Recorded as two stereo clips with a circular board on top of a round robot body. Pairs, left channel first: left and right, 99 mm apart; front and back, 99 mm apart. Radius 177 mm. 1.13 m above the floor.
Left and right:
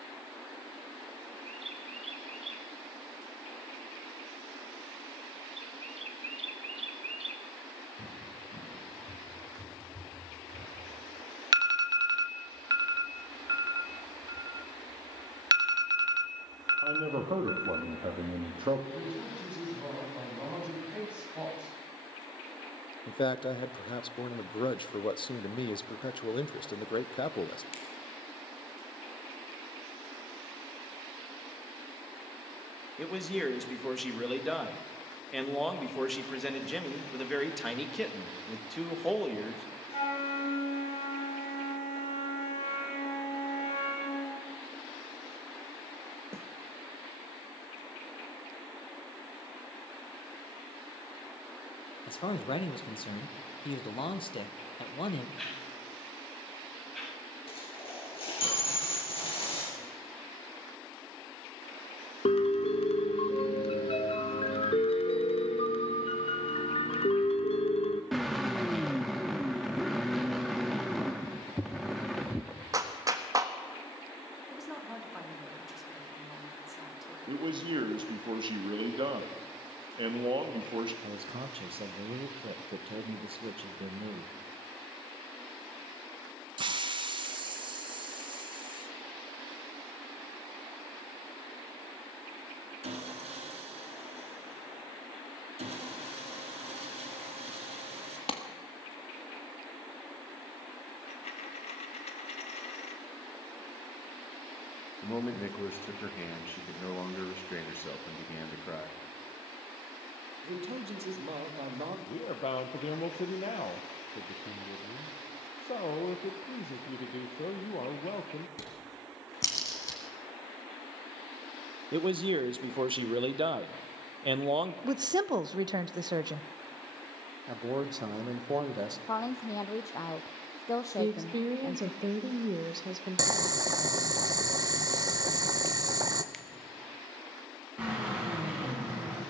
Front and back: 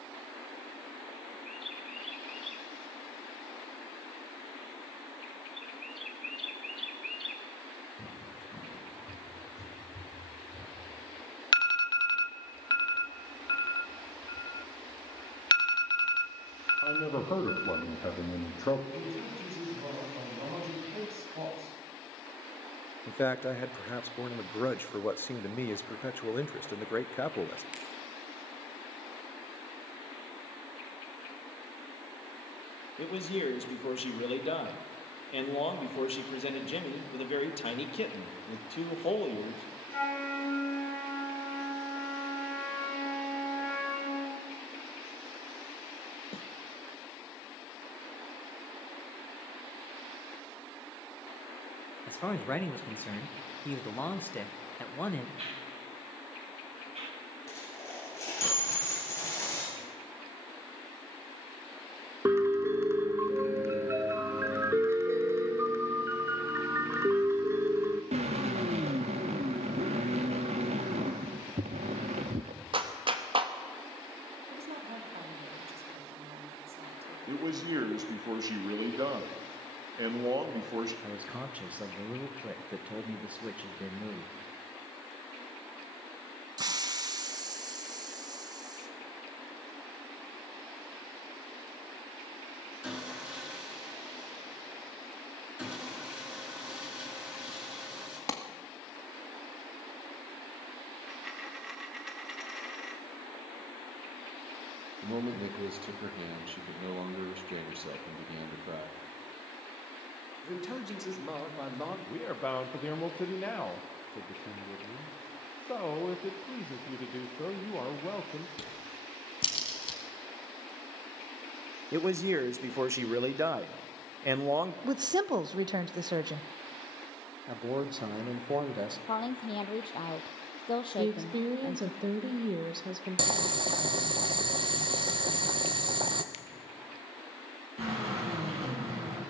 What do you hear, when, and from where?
1.5 s a bird: 90° right, 2 m
8.0 s a cupboard door: 90° left, 7.5 m
11.5 s an alarm: 45° right, 1.4 m
16.8 s a man speaking: 55° right, 1.9 m
18.9 s a man speaking: 170° right, 8.5 m
23.1 s a man speaking: 65° left, 1.0 m
27.7 s a finger snap: 100° left, 3 m
33.0 s a man speaking: straight ahead, 2.5 m
39.9 s a flute: 70° left, 9.5 m
46.3 s a snare drum: 25° right, 1.1 m
52.1 s a man speaking: 70° left, 1.4 m
55.4 s a whoosh: 175° left, 10 m
57.5 s a dropped coin: 60° left, 8.5 m
62.2 s a piano: 115° left, 1.1 m
68.1 s a drill: straight behind, 0.8 m
72.7 s a clap: 145° right, 1.6 m
74.5 s a woman speaking: straight behind, 3 m
77.3 s a man speaking: 130° right, 2 m
81.0 s a man speaking: 105° right, 1.3 m
86.6 s a hiss: 130° right, 0.8 m
92.8 s sawing: 105° right, 4 m
98.3 s a clap: 60° left, 1.5 m
101.1 s a dropped coin: 95° left, 0.8 m
105.0 s a man speaking: 160° left, 2 m
110.4 s a man speaking: 95° right, 2.5 m
112.1 s a man speaking: 75° left, 1.1 m
118.6 s a crack: 30° left, 2 m
121.9 s a man speaking: 120° right, 1.2 m
124.8 s a woman speaking: 135° right, 0.7 m
127.5 s a man speaking: 140° right, 1.3 m
129.1 s a woman speaking: 35° left, 0.5 m
131.0 s a woman speaking: 140° right, 1.2 m
133.2 s boiling: 145° right, 0.8 m
136.3 s a finger snap: 5° left, 1.3 m
137.8 s a drill: 165° right, 9 m